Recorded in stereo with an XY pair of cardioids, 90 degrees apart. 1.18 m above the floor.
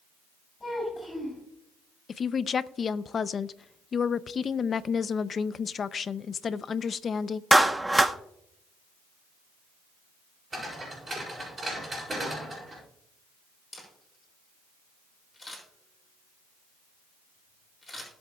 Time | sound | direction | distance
0.6 | a child speaking | 30° left | 7 m
2.1 | a woman speaking | 50° left | 0.6 m
7.5 | a clap | 15° right | 1.0 m
10.5 | footsteps | 25° right | 7 m
13.7 | a camera shutter | 20° left | 6.5 m